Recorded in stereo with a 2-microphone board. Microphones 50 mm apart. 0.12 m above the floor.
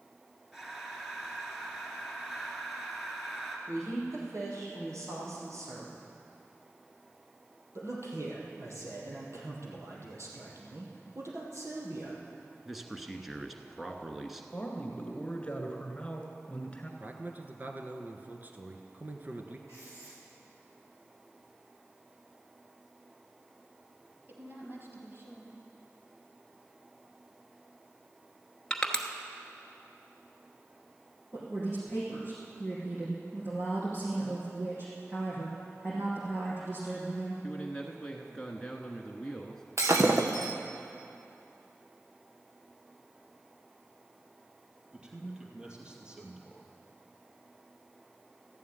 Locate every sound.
0.5 s breathing: 5° right (ahead or behind), 2.5 m
3.7 s a woman speaking: 70° right (ahead or behind), 5 m
7.8 s a man speaking: 65° right (ahead or behind), 3.5 m
12.7 s a man speaking: 5° right (ahead or behind), 1.2 m
14.5 s a man speaking: 25° left (ahead or behind), 1.6 m
17.0 s a man speaking: 35° right (ahead or behind), 1.3 m
19.7 s writing: 80° right, 6 m
24.3 s a woman speaking: 40° right (ahead or behind), 3 m
28.7 s crushing: 15° left (ahead or behind), 1.1 m
31.3 s a woman speaking: 50° right (ahead or behind), 4 m
37.4 s a man speaking: 10° left (ahead or behind), 1.1 m
39.8 s breaking glass: 60° right (ahead or behind), 1.6 m
44.9 s a man speaking: 15° right (ahead or behind), 2.5 m